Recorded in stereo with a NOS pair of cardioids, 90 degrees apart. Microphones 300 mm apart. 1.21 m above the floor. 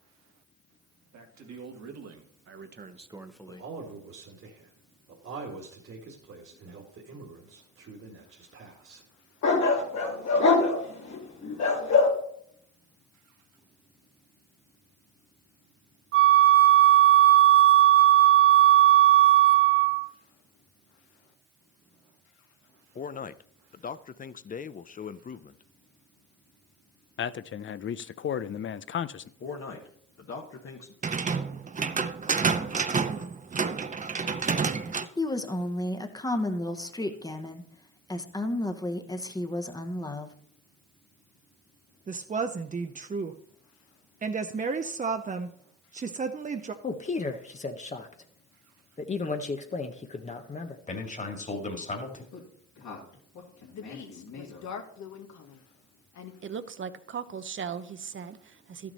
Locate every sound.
1.1 s a man speaking: 70° right, 2.5 m; by 3.7 s 25° left, 1.0 m
3.5 s a man speaking: 45° right, 1.9 m
9.4 s a dog barking: 70° left, 2.5 m
16.1 s a flute: 50° right, 0.6 m
22.9 s a man speaking: 30° left, 0.5 m
27.2 s a man speaking: 40° left, 0.6 m
29.4 s a man speaking: 50° left, 1.3 m
31.0 s a rattle: 25° right, 0.6 m
35.2 s a woman speaking: 15° left, 1.1 m
42.1 s a woman speaking: 25° right, 0.6 m
46.8 s a man speaking: 25° left, 0.9 m
50.9 s a man speaking: 25° left, 2 m
52.3 s a man speaking: 65° left, 2.5 m
53.7 s a woman speaking: 70° left, 1.5 m
56.4 s a woman speaking: 40° right, 0.8 m